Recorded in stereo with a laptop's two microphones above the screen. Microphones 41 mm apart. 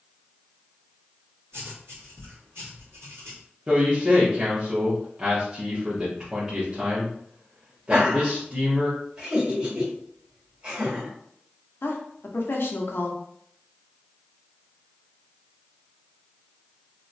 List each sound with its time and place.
1.5 s writing: 80° right, 1.6 m
3.7 s a man speaking: 15° right (ahead or behind), 1.2 m
7.9 s laughter: 25° right (ahead or behind), 1.8 m
11.8 s a woman speaking: 70° left (ahead or behind), 0.8 m